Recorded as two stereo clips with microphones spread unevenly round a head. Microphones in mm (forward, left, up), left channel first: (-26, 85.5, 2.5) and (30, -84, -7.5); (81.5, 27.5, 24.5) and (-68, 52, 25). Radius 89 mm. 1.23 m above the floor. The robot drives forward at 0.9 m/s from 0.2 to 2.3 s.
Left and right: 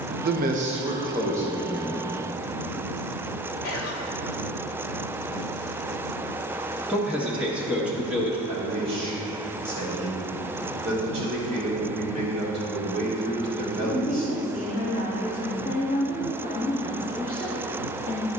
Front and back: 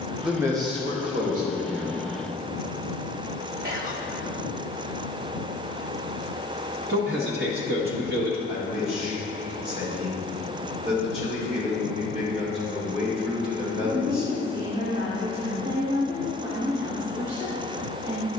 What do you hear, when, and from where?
0.2 s a man speaking: 100° right, 0.9 m; by 2.1 s 155° right, 2 m
3.6 s whispering: 150° left, 1.1 m
6.9 s a man speaking: 155° right, 1.5 m
8.5 s a man speaking: 130° right, 2.5 m
13.8 s a woman speaking: 150° left, 1.7 m